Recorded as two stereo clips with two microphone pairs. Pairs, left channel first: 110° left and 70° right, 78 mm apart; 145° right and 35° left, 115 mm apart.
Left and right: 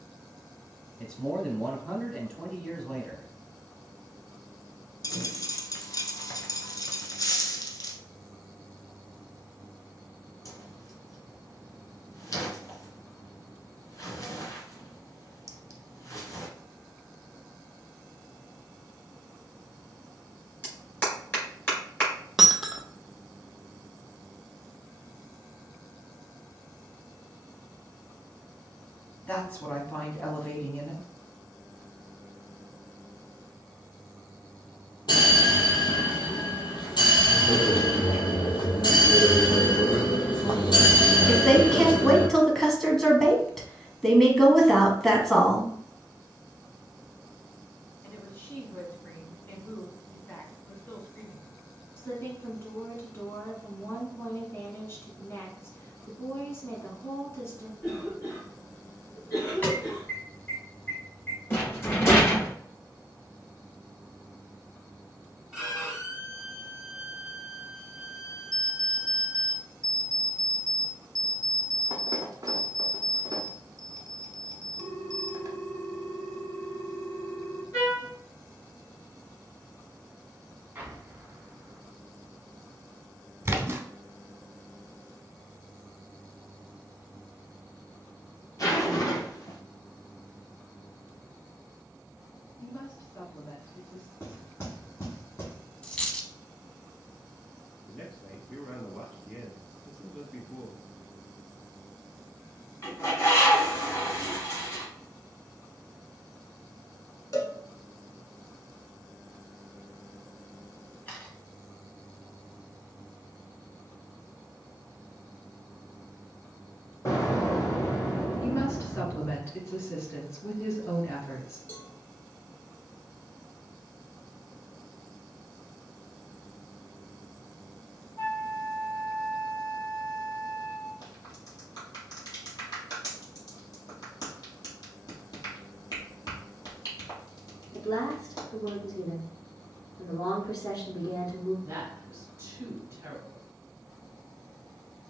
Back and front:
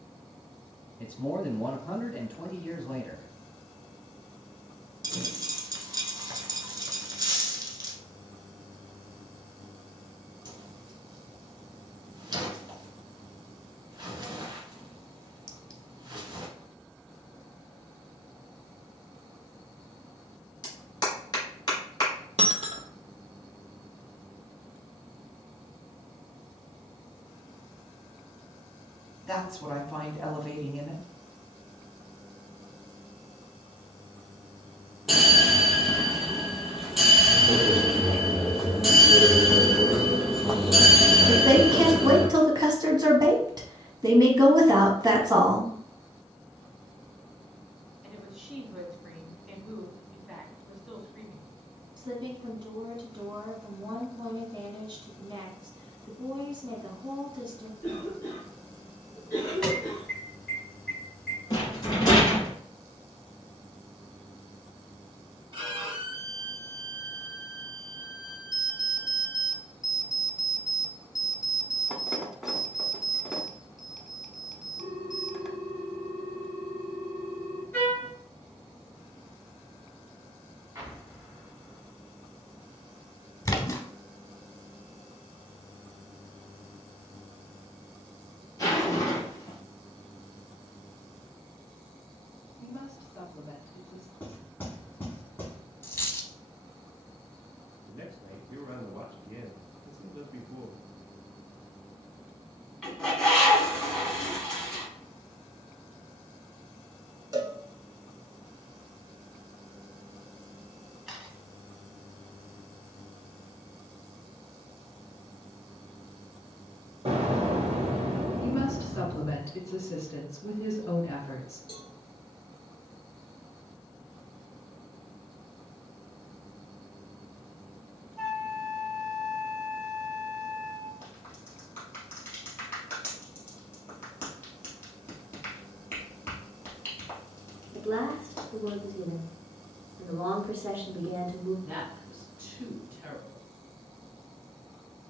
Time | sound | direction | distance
1.0 | a man speaking | 170° left | 1.1 m
5.0 | a dropped coin | 85° left | 0.8 m
10.4 | a whoosh | 75° left | 1.9 m
15.5 | a clink | 75° right | 0.7 m
20.6 | a clap | 170° left | 2.5 m
22.4 | breaking glass | 20° left | 0.6 m
29.3 | a woman speaking | 125° left | 1.4 m
35.1 | a bell | 125° left | 0.8 m
41.3 | a woman speaking | 30° left | 1.2 m
48.0 | a woman speaking | 120° left | 1.4 m
52.0 | a woman speaking | 65° left | 1.7 m
57.8 | a cough | 150° left | 2.5 m
59.6 | an alarm | 140° left | 2 m
61.5 | a rattle | 165° left | 2.5 m
65.5 | a violin | 20° left | 2 m
68.5 | an alarm clock | 55° right | 0.7 m
74.8 | a ringtone | 35° left | 1.0 m
77.7 | a trumpet | 145° left | 2.5 m
80.8 | an explosion | 15° right | 1.6 m
83.5 | a splash | 105° right | 0.7 m
88.6 | a zipper | 155° left | 2 m
92.6 | a woman speaking | 155° left | 1.6 m
94.2 | knocking | 150° left | 1.8 m
95.8 | a dropped coin | 175° left | 0.7 m
97.9 | a man speaking | 45° left | 1.9 m
102.8 | a bird | 135° left | 1.8 m
107.3 | a cowbell | 85° left | 0.7 m
111.1 | a camera shutter | 120° left | 1.5 m
117.0 | an explosion | 60° left | 1.4 m
118.4 | a woman speaking | 155° left | 2 m
121.7 | a cowbell | 55° left | 1.2 m
128.2 | a flute | 120° left | 0.9 m
131.0 | a crack | 145° left | 2.5 m
137.7 | a woman speaking | 100° left | 1.9 m
141.6 | a woman speaking | 30° right | 1.8 m